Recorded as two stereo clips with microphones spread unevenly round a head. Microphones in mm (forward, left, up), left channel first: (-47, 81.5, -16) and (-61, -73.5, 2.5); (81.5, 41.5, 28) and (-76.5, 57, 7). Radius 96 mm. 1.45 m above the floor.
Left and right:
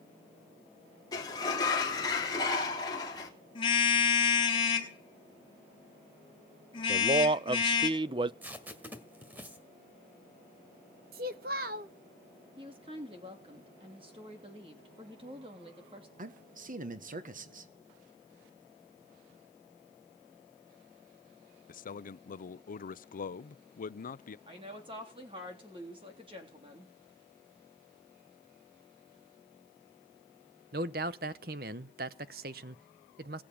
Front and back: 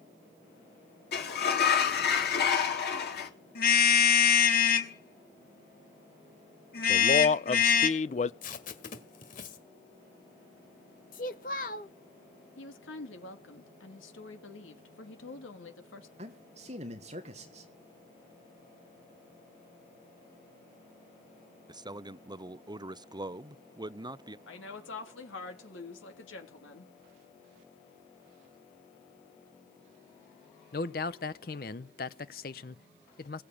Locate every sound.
1.1 s a sliding door: 10° left, 3 m
3.5 s a car horn: 15° left, 4.5 m
6.9 s a man speaking: 45° right, 0.5 m
8.4 s tape being pulled: 25° right, 1.7 m
11.1 s a child speaking: 55° right, 1.3 m
12.6 s a woman speaking: 30° right, 2.5 m
16.2 s a man speaking: 130° right, 1.7 m
21.7 s a man speaking: 110° left, 0.7 m
24.5 s a woman speaking: 30° right, 3.5 m
30.7 s a man speaking: 50° right, 0.8 m